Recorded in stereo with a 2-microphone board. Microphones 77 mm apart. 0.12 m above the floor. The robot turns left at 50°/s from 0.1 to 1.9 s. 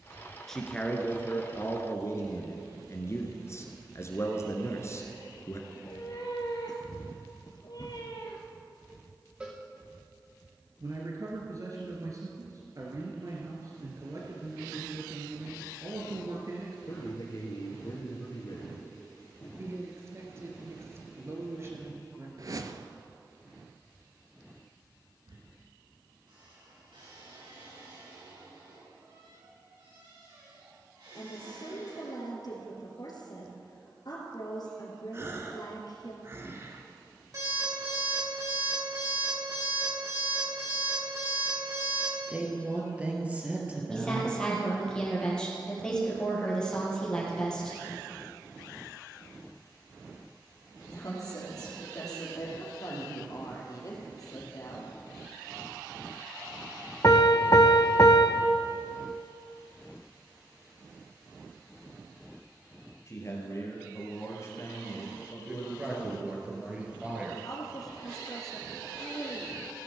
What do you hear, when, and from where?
0.5 s a man speaking: 175° left, 1.3 m; by 5.6 s 105° left, 1.3 m
5.7 s a cat meowing: 60° left (ahead or behind), 1.6 m
9.4 s a cowbell: 15° right (ahead or behind), 2 m
10.8 s a man speaking: 45° right (ahead or behind), 1.8 m
16.9 s a man speaking: 50° left (ahead or behind), 3 m
19.6 s a woman speaking: 35° right (ahead or behind), 2 m
22.4 s a whoosh: 50° right (ahead or behind), 0.7 m
25.3 s a squeak: 80° right, 5.5 m
31.1 s a woman speaking: 55° left (ahead or behind), 2.5 m
35.1 s a gasp: 30° right (ahead or behind), 1.3 m
37.3 s an alarm clock: 45° right (ahead or behind), 5 m
42.3 s a woman speaking: 15° right (ahead or behind), 2.5 m
43.9 s a woman speaking: 10° left (ahead or behind), 4 m
50.9 s a woman speaking: 50° left (ahead or behind), 4 m
52.6 s a woman speaking: 50° left (ahead or behind), 3 m
57.0 s a piano: 45° left (ahead or behind), 1.2 m
63.1 s a man speaking: 40° left (ahead or behind), 2.5 m
65.5 s a man speaking: 15° right (ahead or behind), 2 m
67.4 s a woman speaking: 50° left (ahead or behind), 1.7 m